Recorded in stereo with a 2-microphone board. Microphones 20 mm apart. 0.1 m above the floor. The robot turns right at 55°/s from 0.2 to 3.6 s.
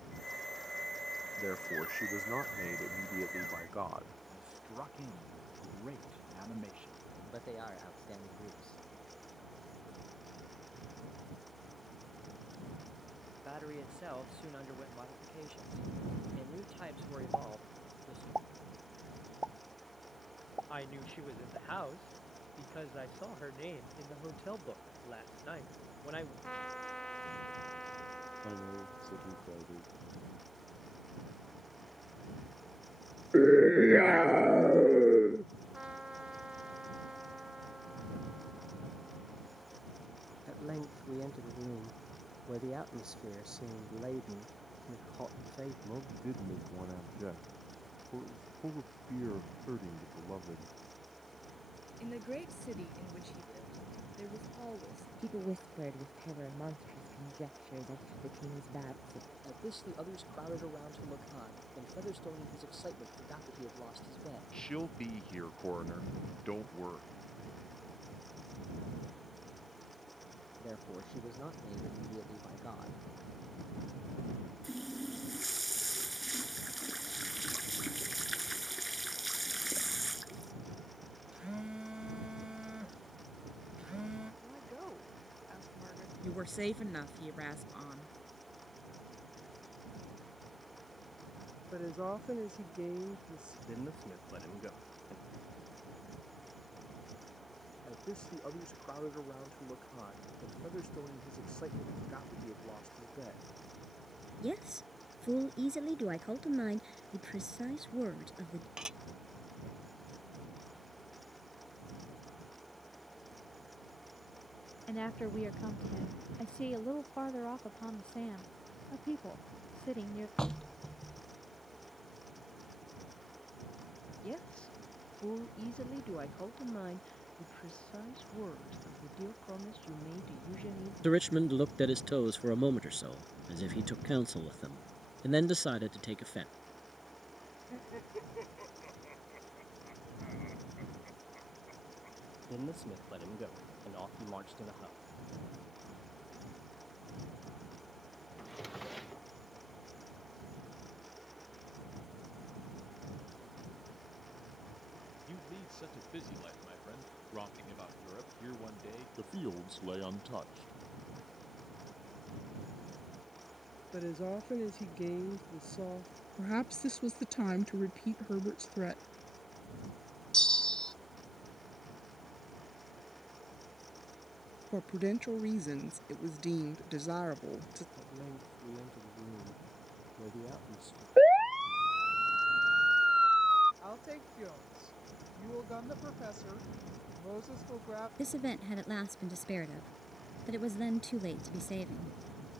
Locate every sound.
1.4 s a man speaking: 145° left; by 4.2 s 90° right
4.3 s a man speaking: 70° right (ahead or behind)
7.2 s a man speaking: 45° left (ahead or behind)
13.4 s a man speaking: 40° right (ahead or behind)
17.3 s a pop: 55° right (ahead or behind)
20.7 s a woman speaking: 80° left
26.4 s a trumpet: 45° left (ahead or behind)
28.4 s a man speaking: 60° left (ahead or behind)
33.3 s a scream: 25° right (ahead or behind)
35.7 s a trumpet: 70° right (ahead or behind)
40.5 s a man speaking: 40° right (ahead or behind)
45.8 s a man speaking: 65° right (ahead or behind)
52.0 s a woman speaking: 5° left (ahead or behind)
55.2 s a woman speaking: 45° right (ahead or behind)
59.4 s a man speaking: 15° right (ahead or behind)
64.5 s a man speaking: 30° left (ahead or behind)
70.6 s a man speaking: 20° left (ahead or behind)
74.6 s a running tap: centre (ahead or behind)
81.3 s a phone buzzing: 60° right (ahead or behind)
84.4 s a woman speaking: 15° right (ahead or behind)
86.2 s a woman speaking: centre (ahead or behind)
91.7 s a woman speaking: 70° right (ahead or behind)
93.7 s a man speaking: 60° left (ahead or behind)
97.8 s a man speaking: 60° left (ahead or behind)
104.4 s a woman speaking: 30° right (ahead or behind)
108.8 s dishes clattering: 45° right (ahead or behind)
114.9 s a woman speaking: 70° left (ahead or behind)
120.4 s knocking: 45° left (ahead or behind)
124.2 s a woman speaking: 75° left (ahead or behind)
131.0 s a man speaking: 20° right (ahead or behind)
137.7 s laughter: 55° left (ahead or behind)
142.5 s a man speaking: 25° right (ahead or behind)
148.4 s a drawer: 5° right (ahead or behind)
155.3 s a man speaking: 25° left (ahead or behind)
159.2 s a man speaking: 20° right (ahead or behind)
163.9 s a woman speaking: 35° left (ahead or behind)
166.4 s a woman speaking: 40° left (ahead or behind)
170.3 s a bell: 55° left (ahead or behind)
174.7 s a woman speaking: 20° right (ahead or behind)
177.9 s a man speaking: 15° left (ahead or behind)
181.2 s a siren: 20° right (ahead or behind); by 183.7 s 45° right (ahead or behind)
183.8 s a woman speaking: 40° right (ahead or behind)
188.2 s a woman speaking: 20° left (ahead or behind)